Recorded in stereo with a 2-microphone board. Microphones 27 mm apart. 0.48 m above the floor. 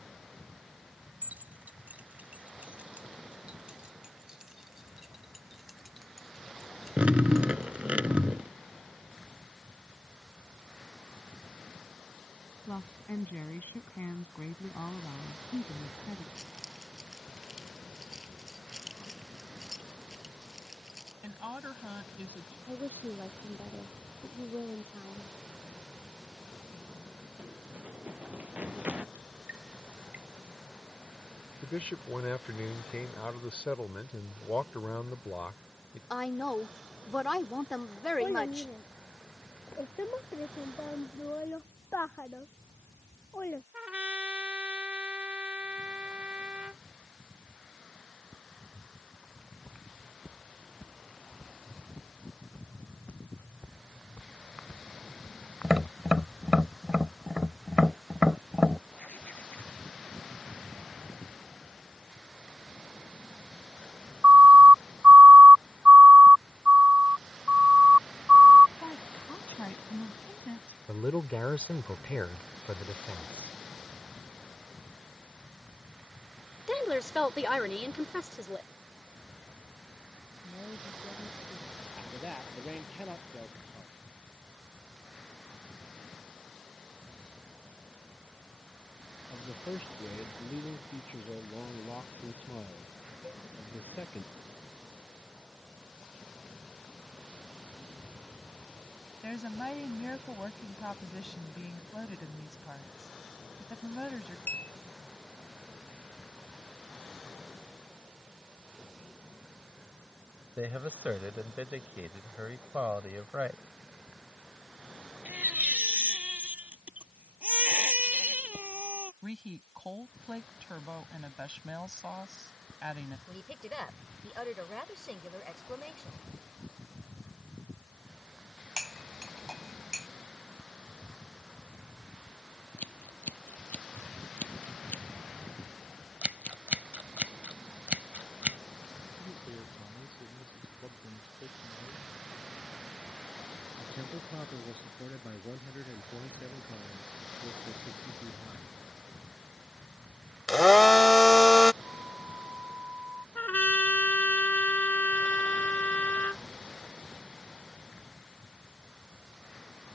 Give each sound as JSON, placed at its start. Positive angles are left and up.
{"t": 1.2, "sound": "keys jangling", "side_deg": -80}
{"t": 7.0, "sound": "dripping", "side_deg": -45}
{"t": 12.7, "sound": "a woman speaking", "side_deg": 75}
{"t": 16.4, "sound": "keys jangling", "side_deg": -20}
{"t": 21.2, "sound": "a woman speaking", "side_deg": -65}
{"t": 22.7, "sound": "a woman speaking", "side_deg": -75}
{"t": 27.4, "sound": "running footsteps", "side_deg": -55}
{"t": 29.1, "sound": "dripping", "side_deg": -65}
{"t": 31.6, "sound": "a man speaking", "side_deg": 45}
{"t": 36.1, "sound": "a woman speaking", "side_deg": 30}
{"t": 38.2, "sound": "a child speaking", "side_deg": 80}
{"t": 43.7, "sound": "a trumpet", "side_deg": -50}
{"t": 49.3, "sound": "footsteps", "side_deg": 40}
{"t": 55.6, "sound": "tapping", "side_deg": -20}
{"t": 58.9, "sound": "writing", "side_deg": 65}
{"t": 64.2, "sound": "a siren", "side_deg": -70}
{"t": 68.8, "sound": "a woman speaking", "side_deg": 60}
{"t": 70.9, "sound": "a man speaking", "side_deg": 50}
{"t": 76.7, "sound": "a woman speaking", "side_deg": -10}
{"t": 80.4, "sound": "a woman speaking", "side_deg": -25}
{"t": 82.0, "sound": "a man speaking", "side_deg": 0}
{"t": 89.3, "sound": "a man speaking", "side_deg": 80}
{"t": 93.2, "sound": "a cowbell", "side_deg": -75}
{"t": 99.2, "sound": "a woman speaking", "side_deg": 20}
{"t": 104.5, "sound": "a clink", "side_deg": 80}
{"t": 110.6, "sound": "a man speaking", "side_deg": -65}
{"t": 115.2, "sound": "a baby crying", "side_deg": -60}
{"t": 119.2, "sound": "a woman speaking", "side_deg": -30}
{"t": 123.3, "sound": "a woman speaking", "side_deg": 20}
{"t": 128.8, "sound": "cutlery clinking", "side_deg": -25}
{"t": 132.8, "sound": "scissors", "side_deg": 75}
{"t": 136.2, "sound": "scissors", "side_deg": -55}
{"t": 139.2, "sound": "a man speaking", "side_deg": -45}
{"t": 143.8, "sound": "a man speaking", "side_deg": 55}
{"t": 150.5, "sound": "a blender", "side_deg": 25}
{"t": 151.8, "sound": "a flute", "side_deg": -65}
{"t": 153.3, "sound": "a trumpet", "side_deg": 70}